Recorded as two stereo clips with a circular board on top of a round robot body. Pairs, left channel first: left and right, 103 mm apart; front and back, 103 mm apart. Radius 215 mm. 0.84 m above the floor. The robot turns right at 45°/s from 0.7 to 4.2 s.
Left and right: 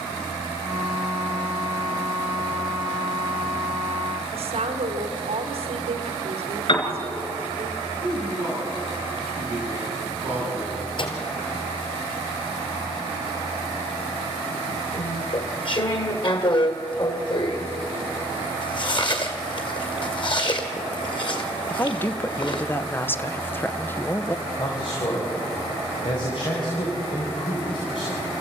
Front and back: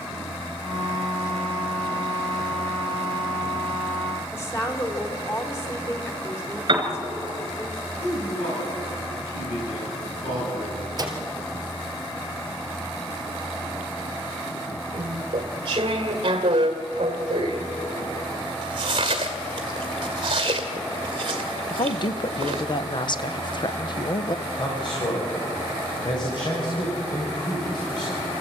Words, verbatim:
sound of which all the secrets of the Chewing Emperor Part three. If I do put you into that basket, threaten you, what? Not destroy it. There's a chance to improve.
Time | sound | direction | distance
4.3 | a woman speaking | 65° right | 3 m
6.7 | a piano | 135° left | 2.5 m
8.0 | a man speaking | 15° right | 8 m
11.0 | a microwave | 130° left | 3.5 m
14.9 | chewing | 135° left | 1.5 m
21.7 | a woman speaking | 25° left | 1.3 m
24.4 | a man speaking | 45° left | 4 m